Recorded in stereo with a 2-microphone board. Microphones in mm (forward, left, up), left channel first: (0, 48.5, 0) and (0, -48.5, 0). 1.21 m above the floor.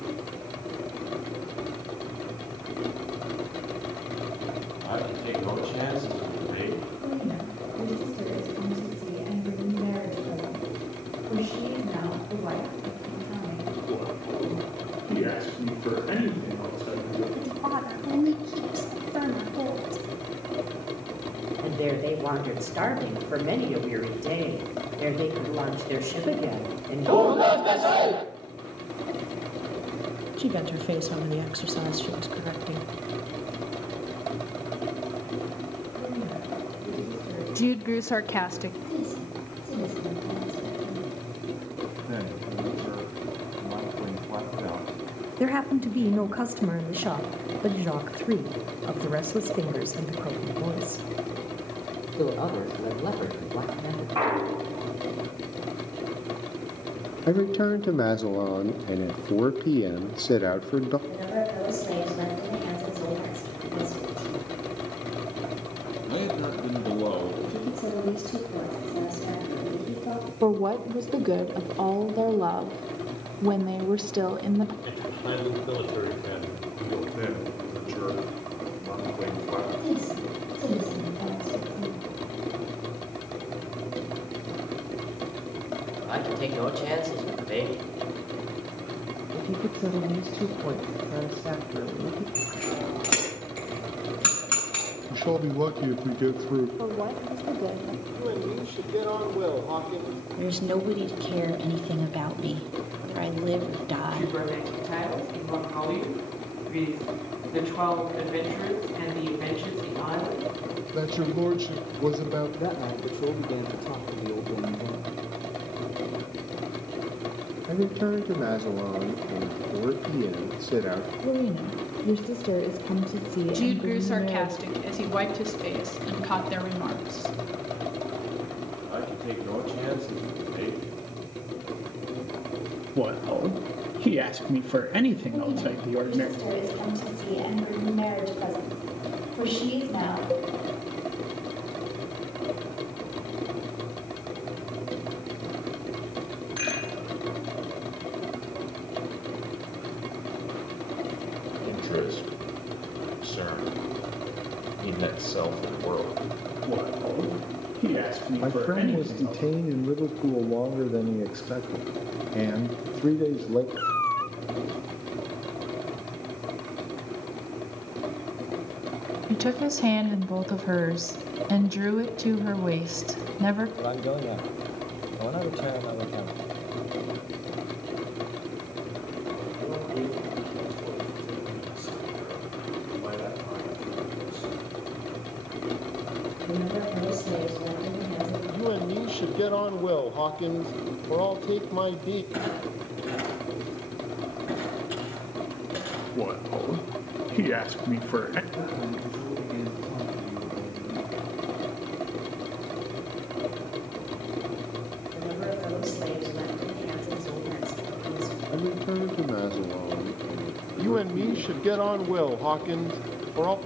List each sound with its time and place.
4.8 s a man speaking: 55° left (ahead or behind), 8.5 m
7.0 s a woman speaking: 35° right (ahead or behind), 5.5 m
13.9 s a man speaking: 40° left (ahead or behind), 3 m
17.4 s a woman speaking: 65° right (ahead or behind), 3.5 m
21.6 s a woman speaking: 30° right (ahead or behind), 3.5 m
27.1 s a shout: 55° right (ahead or behind), 1.0 m
30.4 s a woman speaking: 80° right, 1.1 m
36.0 s a woman speaking: 15° right (ahead or behind), 7.5 m
37.5 s a woman speaking: 25° left (ahead or behind), 0.7 m
38.9 s a woman speaking: 65° left (ahead or behind), 7 m
42.1 s a man speaking: 50° right (ahead or behind), 1.5 m
45.4 s a woman speaking: 20° right (ahead or behind), 1.2 m
52.2 s a man speaking: 50° left (ahead or behind), 1.6 m
54.1 s a clunk: 50° right (ahead or behind), 4 m
57.3 s a man speaking: 45° left (ahead or behind), 0.7 m
61.1 s a woman speaking: 25° left (ahead or behind), 9 m
66.1 s a man speaking: 75° left (ahead or behind), 2 m
67.4 s a woman speaking: 70° left (ahead or behind), 3 m
70.4 s a woman speaking: 50° right (ahead or behind), 0.9 m
74.8 s a man speaking: 45° left (ahead or behind), 3.5 m
77.2 s a man speaking: centre (ahead or behind), 4 m
79.8 s a woman speaking: 15° left (ahead or behind), 7.5 m
86.1 s a man speaking: centre (ahead or behind), 4 m
89.3 s a woman speaking: 15° right (ahead or behind), 1.0 m
92.3 s a bicycle bell: 10° left (ahead or behind), 9 m
95.1 s a man speaking: 50° right (ahead or behind), 0.8 m
96.8 s a woman speaking: 60° right (ahead or behind), 0.9 m
98.1 s a man speaking: 80° right, 3 m
100.4 s a woman speaking: 65° right (ahead or behind), 1.2 m
104.1 s a woman speaking: 10° left (ahead or behind), 9 m
110.9 s a man speaking: 45° right (ahead or behind), 1.3 m
112.6 s a man speaking: 65° left (ahead or behind), 1.1 m
117.7 s a man speaking: 45° right (ahead or behind), 1.5 m
121.2 s a woman speaking: 75° left (ahead or behind), 1.1 m
123.5 s a woman speaking: 5° left (ahead or behind), 2.5 m
128.9 s a man speaking: 75° right (ahead or behind), 2 m
132.9 s a man speaking: 75° right (ahead or behind), 0.8 m
135.3 s a woman speaking: 55° left (ahead or behind), 5 m
140.3 s a cowbell: 5° right (ahead or behind), 1.3 m
146.6 s a rattle: 65° right (ahead or behind), 4 m
151.6 s a man speaking: 55° left (ahead or behind), 2 m
156.7 s a man speaking: 75° right (ahead or behind), 2.5 m
158.4 s a man speaking: 10° left (ahead or behind), 0.9 m
163.8 s a cat meowing: 25° left (ahead or behind), 0.6 m
169.3 s a woman speaking: 35° right (ahead or behind), 1.1 m
173.8 s a man speaking: 80° left, 0.9 m
179.6 s a man speaking: 20° right (ahead or behind), 5 m
186.5 s a woman speaking: 60° left (ahead or behind), 10 m
188.5 s a man speaking: 80° left, 0.8 m
192.3 s a clunk: 20° right (ahead or behind), 7.5 m
196.2 s a man speaking: 20° left (ahead or behind), 1.1 m
198.5 s a man speaking: 50° left (ahead or behind), 9.5 m
205.2 s a woman speaking: centre (ahead or behind), 6.5 m
208.5 s a man speaking: 55° left (ahead or behind), 0.7 m
210.8 s a man speaking: 15° right (ahead or behind), 0.6 m